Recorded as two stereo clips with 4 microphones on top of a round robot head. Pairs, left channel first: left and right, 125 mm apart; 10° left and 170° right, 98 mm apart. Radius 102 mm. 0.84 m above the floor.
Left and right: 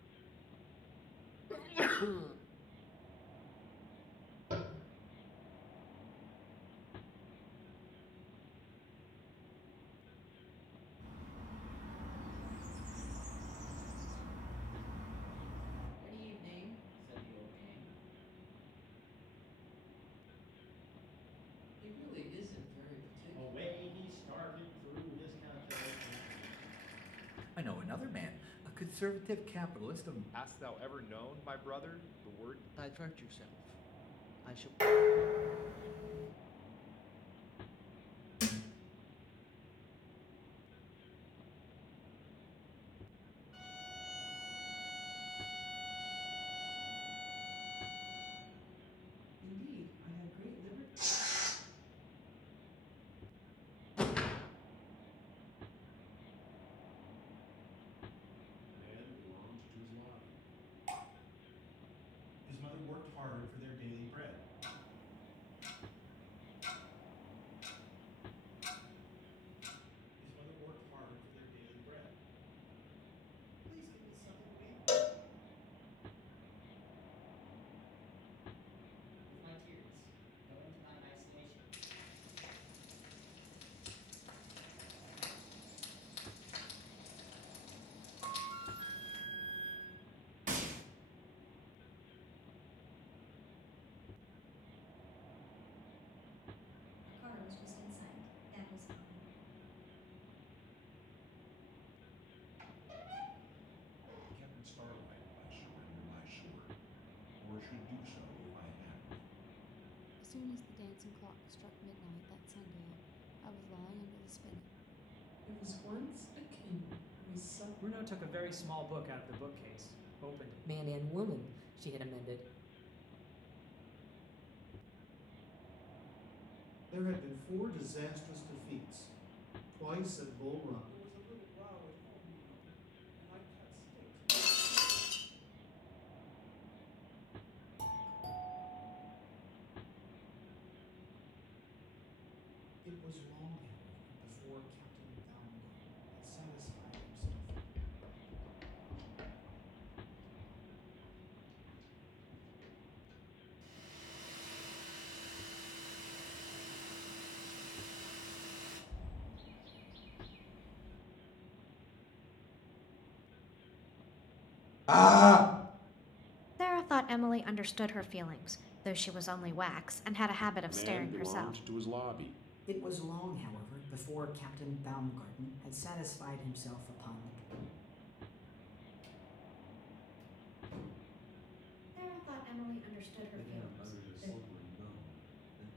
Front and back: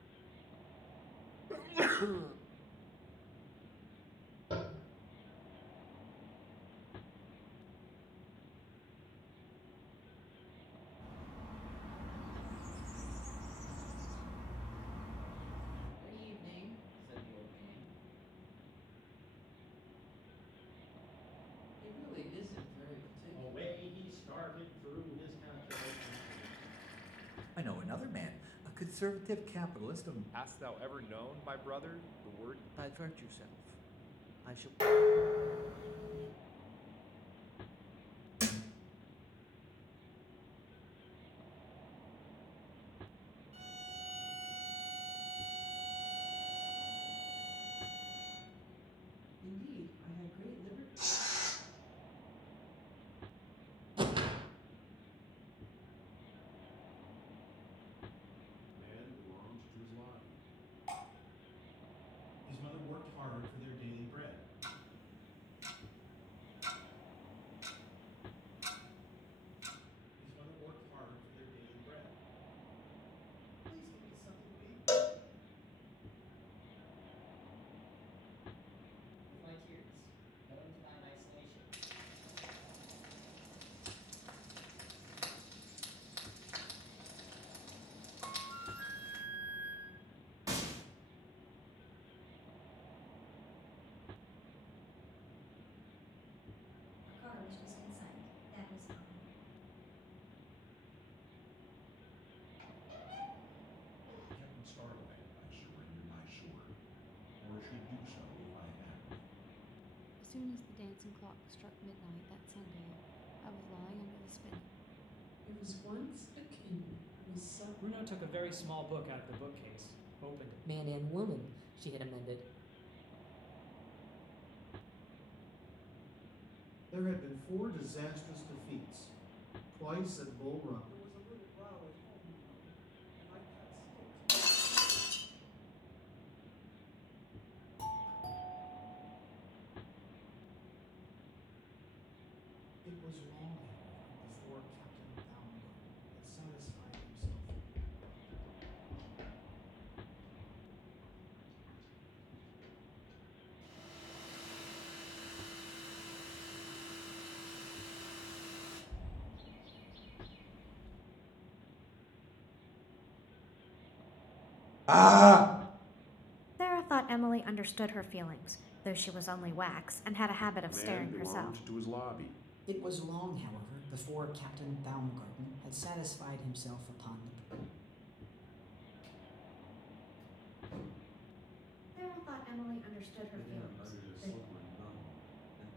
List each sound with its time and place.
1.5 s a sneeze: 155° left, 0.7 m
4.5 s tapping: 115° right, 3.5 m
11.0 s a bird: 80° right, 4.5 m
16.0 s a man speaking: 105° right, 4.5 m
21.8 s a woman speaking: 80° right, 4.5 m
23.3 s a man speaking: 85° right, 4 m
25.7 s a rattle: 80° right, 4.5 m
27.6 s a man speaking: 155° right, 0.9 m
30.3 s a man speaking: 150° left, 0.7 m
32.8 s a man speaking: 160° left, 0.6 m
34.8 s dishes clattering: 130° right, 1.9 m
38.4 s a thud: 125° left, 1.3 m
43.5 s a violin: 175° right, 0.8 m
49.4 s a woman speaking: 80° right, 4 m
51.0 s tearing paper: 110° right, 3.5 m
54.0 s a whoosh: 170° left, 0.8 m
58.7 s a man speaking: 95° right, 3.5 m
60.9 s dripping: 75° right, 2.5 m
62.5 s a man speaking: 130° right, 3 m
64.6 s ticking: 130° left, 1.1 m
70.2 s a man speaking: 75° right, 4.5 m
74.9 s a cowbell: 60° left, 0.7 m
79.3 s a man speaking: 105° right, 4 m
81.7 s frying: 125° left, 2.5 m
88.2 s a flute: 105° right, 0.6 m
90.5 s a gunshot: 110° right, 1.1 m
97.0 s a woman speaking: 90° right, 4.5 m
102.6 s a squeak: 120° right, 2.5 m
104.3 s a man speaking: 95° right, 5 m
110.2 s a woman speaking: 75° left, 0.7 m
115.5 s a woman speaking: 130° right, 3 m
117.8 s a man speaking: 150° right, 1.0 m
120.7 s a man speaking: 145° right, 0.8 m
126.9 s a man speaking: 90° right, 3 m
130.9 s a woman speaking: 90° right, 4 m
134.3 s breaking glass: 70° left, 1.2 m
137.8 s a doorbell: 105° right, 3.5 m
142.8 s a man speaking: 90° right, 3 m
146.7 s running footsteps: 75° left, 1.9 m; by 153.2 s 85° right, 4 m
153.6 s a hair dryer: 90° right, 1.6 m
158.9 s a bird: 100° right, 4.5 m
164.9 s a scream: 140° left, 1.3 m
166.6 s a woman speaking: 15° left, 0.5 m
170.7 s a man speaking: 55° right, 0.8 m
172.7 s a man speaking: 160° left, 1.3 m
177.5 s a cupboard door: 85° right, 3.5 m
181.9 s a woman speaking: 85° right, 3.5 m
183.3 s a man speaking: 130° right, 2.0 m